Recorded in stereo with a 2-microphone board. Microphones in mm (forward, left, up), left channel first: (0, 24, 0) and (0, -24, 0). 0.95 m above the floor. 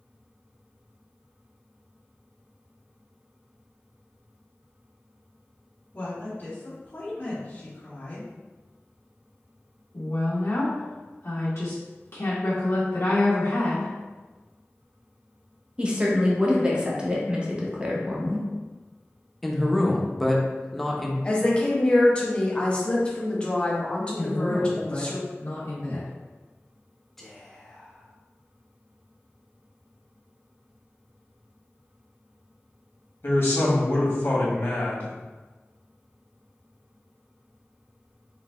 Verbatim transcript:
What a disappointment, she cried. Well now, I just can't recollect that I ever had. He certainly would have accepted it, Minty declared warmly. In her room, but not in... As they came nearer to me, I slipped from the drive onto the verge of the street. Not in bed. Damn. There are some who would have thought it mad.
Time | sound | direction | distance
5.9 | a woman speaking | 50° left (ahead or behind) | 1.8 m
9.9 | a woman speaking | 70° left (ahead or behind) | 1.6 m
15.8 | a woman speaking | 20° right (ahead or behind) | 0.7 m
19.4 | a man speaking | 5° left (ahead or behind) | 0.6 m
21.2 | a woman speaking | 25° left (ahead or behind) | 0.9 m
24.2 | a man speaking | 80° left | 1.7 m
27.2 | whispering | 5° left (ahead or behind) | 0.7 m
33.2 | a man speaking | 60° left (ahead or behind) | 1.5 m